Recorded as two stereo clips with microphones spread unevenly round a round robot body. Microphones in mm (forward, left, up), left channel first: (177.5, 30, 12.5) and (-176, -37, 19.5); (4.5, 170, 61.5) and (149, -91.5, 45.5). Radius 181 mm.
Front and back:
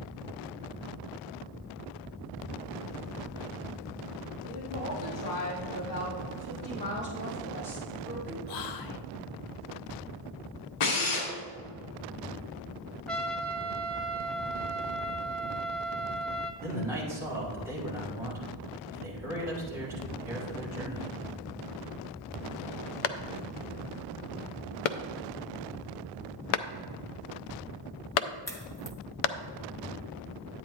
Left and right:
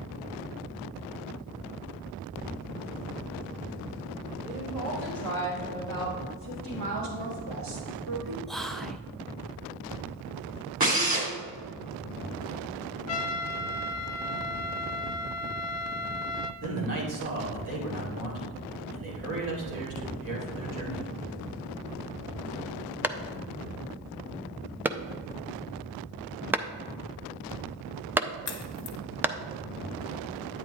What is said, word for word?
You can often drive about fifty miles northwest. Why? Then the knight saw that they were not wanted, and they hurried upstairs to prepare for their journey.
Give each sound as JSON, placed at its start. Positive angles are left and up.
{"t": 4.4, "sound": "a woman speaking", "azimuth_deg": -20, "distance_m": 3.5}
{"t": 8.5, "sound": "whispering", "azimuth_deg": 30, "distance_m": 0.5}
{"t": 10.8, "sound": "a drill", "azimuth_deg": 0, "distance_m": 3.5}
{"t": 13.1, "sound": "a trumpet", "azimuth_deg": 100, "distance_m": 0.6}
{"t": 16.6, "sound": "a man speaking", "azimuth_deg": -85, "distance_m": 3.5}
{"t": 23.0, "sound": "a clap", "azimuth_deg": 25, "distance_m": 0.6}
{"t": 28.5, "sound": "a crack", "azimuth_deg": 90, "distance_m": 0.9}